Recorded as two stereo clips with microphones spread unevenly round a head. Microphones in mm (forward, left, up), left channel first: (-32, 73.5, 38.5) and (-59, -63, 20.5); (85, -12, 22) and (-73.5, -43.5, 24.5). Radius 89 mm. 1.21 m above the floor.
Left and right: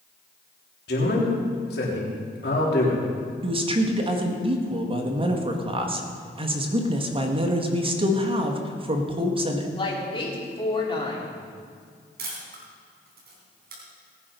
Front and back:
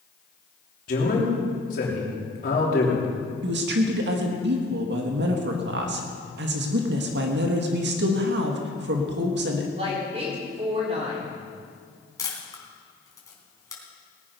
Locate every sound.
0.9 s a man speaking: 55° left, 3 m
3.4 s a woman speaking: 150° right, 1.7 m
9.8 s a woman speaking: 130° left, 4 m
12.2 s a camera shutter: 60° right, 3.5 m